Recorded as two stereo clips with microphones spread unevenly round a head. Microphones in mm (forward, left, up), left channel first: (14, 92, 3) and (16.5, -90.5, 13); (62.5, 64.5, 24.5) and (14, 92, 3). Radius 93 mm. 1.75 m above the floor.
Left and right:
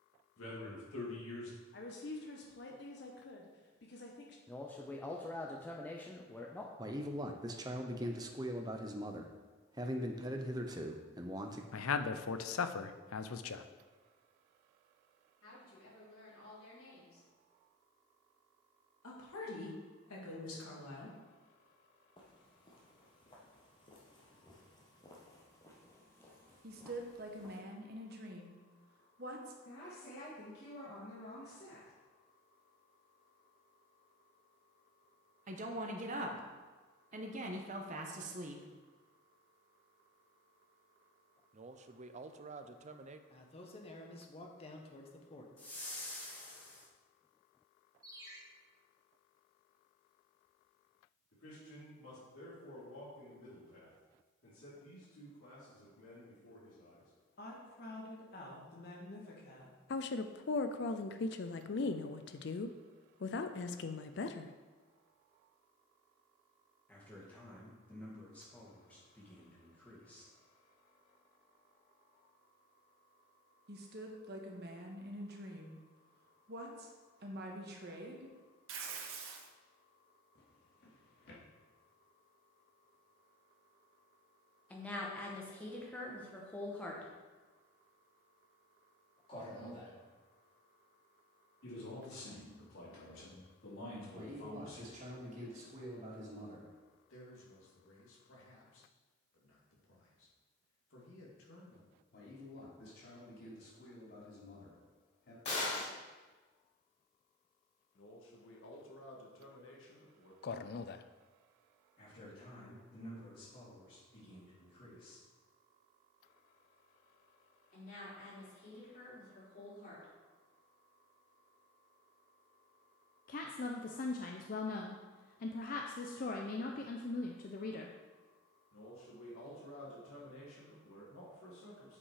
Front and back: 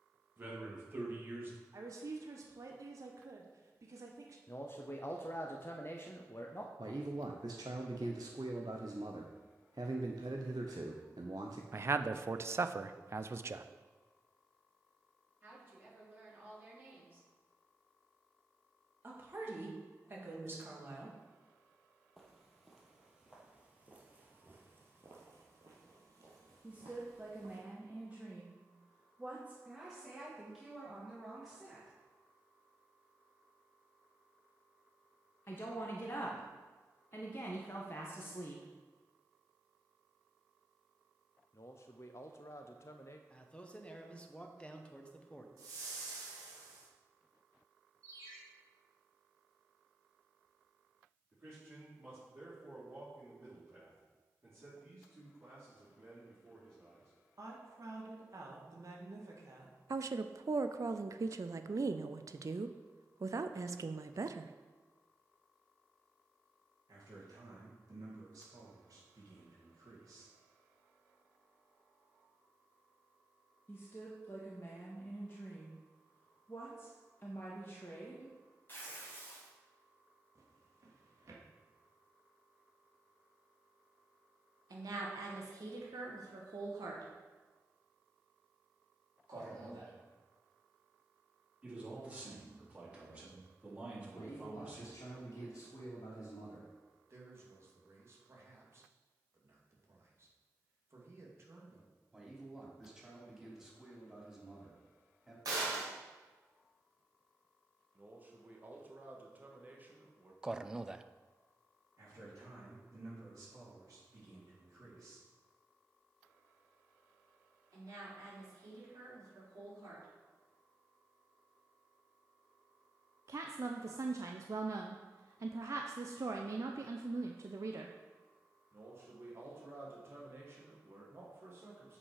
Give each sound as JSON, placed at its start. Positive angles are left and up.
{"t": 0.4, "sound": "a man speaking", "azimuth_deg": 95, "distance_m": 3.0}
{"t": 1.7, "sound": "a woman speaking", "azimuth_deg": 120, "distance_m": 1.0}
{"t": 4.5, "sound": "a man speaking", "azimuth_deg": 10, "distance_m": 0.7}
{"t": 6.8, "sound": "a man speaking", "azimuth_deg": -160, "distance_m": 0.7}
{"t": 11.7, "sound": "a man speaking", "azimuth_deg": 105, "distance_m": 0.6}
{"t": 15.4, "sound": "a woman speaking", "azimuth_deg": 95, "distance_m": 4.5}
{"t": 19.0, "sound": "a woman speaking", "azimuth_deg": 100, "distance_m": 2.5}
{"t": 22.2, "sound": "footsteps", "azimuth_deg": 35, "distance_m": 2.5}
{"t": 26.6, "sound": "a woman speaking", "azimuth_deg": -120, "distance_m": 1.2}
{"t": 29.6, "sound": "a woman speaking", "azimuth_deg": 60, "distance_m": 2.5}
{"t": 35.5, "sound": "a woman speaking", "azimuth_deg": -50, "distance_m": 1.0}
{"t": 41.5, "sound": "a man speaking", "azimuth_deg": -40, "distance_m": 0.6}
{"t": 43.3, "sound": "a man speaking", "azimuth_deg": 35, "distance_m": 1.2}
{"t": 45.6, "sound": "a whoosh", "azimuth_deg": 175, "distance_m": 1.5}
{"t": 48.0, "sound": "a ringtone", "azimuth_deg": -155, "distance_m": 2.0}
{"t": 51.3, "sound": "a man speaking", "azimuth_deg": 105, "distance_m": 3.5}
{"t": 57.4, "sound": "a woman speaking", "azimuth_deg": 130, "distance_m": 2.0}
{"t": 59.9, "sound": "a woman speaking", "azimuth_deg": 125, "distance_m": 0.5}
{"t": 66.9, "sound": "a man speaking", "azimuth_deg": 175, "distance_m": 2.5}
{"t": 73.7, "sound": "a woman speaking", "azimuth_deg": -75, "distance_m": 1.4}
{"t": 78.7, "sound": "tearing paper", "azimuth_deg": -100, "distance_m": 1.0}
{"t": 80.3, "sound": "a drawer", "azimuth_deg": 120, "distance_m": 1.7}
{"t": 84.7, "sound": "a woman speaking", "azimuth_deg": 175, "distance_m": 1.6}
{"t": 89.3, "sound": "a man speaking", "azimuth_deg": 150, "distance_m": 3.5}
{"t": 91.6, "sound": "a man speaking", "azimuth_deg": 85, "distance_m": 4.5}
{"t": 94.1, "sound": "a man speaking", "azimuth_deg": -40, "distance_m": 2.5}
{"t": 97.1, "sound": "a man speaking", "azimuth_deg": 110, "distance_m": 2.5}
{"t": 102.1, "sound": "a man speaking", "azimuth_deg": 65, "distance_m": 3.5}
{"t": 105.5, "sound": "a gunshot", "azimuth_deg": 145, "distance_m": 3.0}
{"t": 108.0, "sound": "a man speaking", "azimuth_deg": 85, "distance_m": 1.6}
{"t": 110.4, "sound": "a man speaking", "azimuth_deg": 65, "distance_m": 0.6}
{"t": 112.0, "sound": "a man speaking", "azimuth_deg": 130, "distance_m": 4.0}
{"t": 117.7, "sound": "a woman speaking", "azimuth_deg": 135, "distance_m": 4.5}
{"t": 123.3, "sound": "a woman speaking", "azimuth_deg": 120, "distance_m": 0.6}
{"t": 128.7, "sound": "a man speaking", "azimuth_deg": 105, "distance_m": 1.9}